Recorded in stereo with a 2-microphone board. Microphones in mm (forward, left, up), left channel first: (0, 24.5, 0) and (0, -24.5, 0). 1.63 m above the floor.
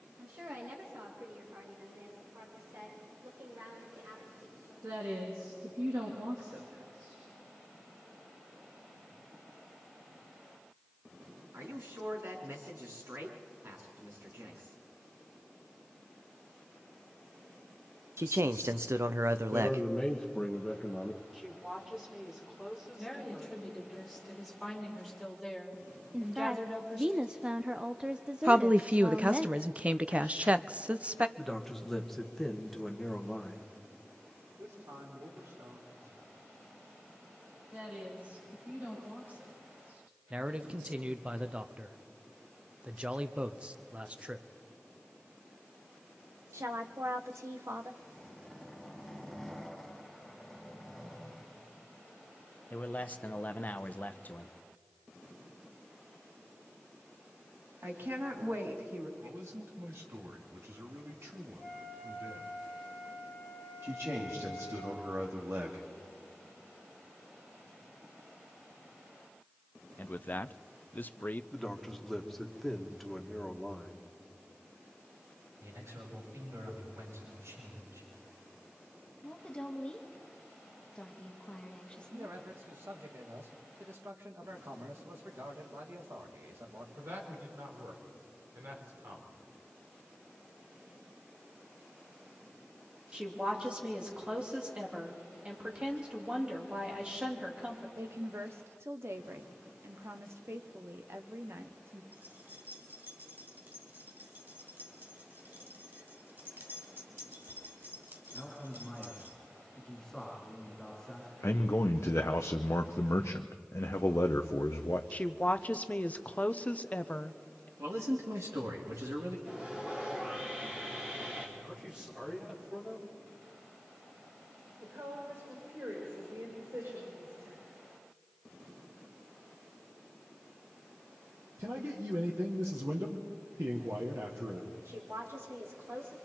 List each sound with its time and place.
0.2 s a woman speaking: 65° right (ahead or behind), 2.5 m; by 4.7 s 80° right, 6 m
4.8 s a woman speaking: 80° right, 2.5 m
11.5 s a man speaking: 60° right (ahead or behind), 4.5 m
18.2 s a man speaking: 70° right (ahead or behind), 0.6 m
19.5 s a man speaking: 15° left (ahead or behind), 1.3 m
21.3 s a woman speaking: 10° right (ahead or behind), 4 m
23.0 s a woman speaking: centre (ahead or behind), 4.5 m
26.1 s a woman speaking: 20° right (ahead or behind), 0.5 m
28.5 s a woman speaking: 30° right (ahead or behind), 0.5 m
31.4 s a man speaking: 5° left (ahead or behind), 1.7 m
34.6 s a man speaking: 85° right, 4.5 m
37.7 s a woman speaking: 35° right (ahead or behind), 7.5 m
40.3 s a man speaking: 25° right (ahead or behind), 0.7 m
46.5 s a woman speaking: 75° right (ahead or behind), 1.2 m
48.0 s a zipper: centre (ahead or behind), 7.5 m
52.7 s a man speaking: 35° left (ahead or behind), 0.9 m
57.8 s a woman speaking: 60° right (ahead or behind), 4 m
59.2 s a man speaking: 65° right (ahead or behind), 2.5 m
61.6 s a flute: 60° right (ahead or behind), 5.5 m
63.8 s a man speaking: 75° right (ahead or behind), 2.5 m
70.0 s a man speaking: 40° left (ahead or behind), 0.5 m
71.5 s a man speaking: 5° left (ahead or behind), 1.6 m
75.6 s a man speaking: 80° right, 8.5 m
79.2 s a woman speaking: 20° left (ahead or behind), 1.9 m
82.1 s a man speaking: 60° right (ahead or behind), 2 m
87.0 s a man speaking: 60° right (ahead or behind), 5 m
93.1 s a woman speaking: 20° right (ahead or behind), 3 m
98.0 s a woman speaking: 60° right (ahead or behind), 1.1 m
102.1 s keys jangling: 45° right (ahead or behind), 3 m
108.3 s a man speaking: 15° left (ahead or behind), 5 m
111.4 s a man speaking: 70° left (ahead or behind), 0.7 m
115.1 s a woman speaking: 30° left (ahead or behind), 0.7 m
117.8 s a man speaking: 85° right, 3 m
119.5 s sawing: 30° right (ahead or behind), 4 m
121.6 s a man speaking: 15° right (ahead or behind), 4 m
124.8 s a woman speaking: 75° right (ahead or behind), 5.5 m
131.6 s a man speaking: 80° right, 1.6 m
134.8 s a woman speaking: 80° right, 6 m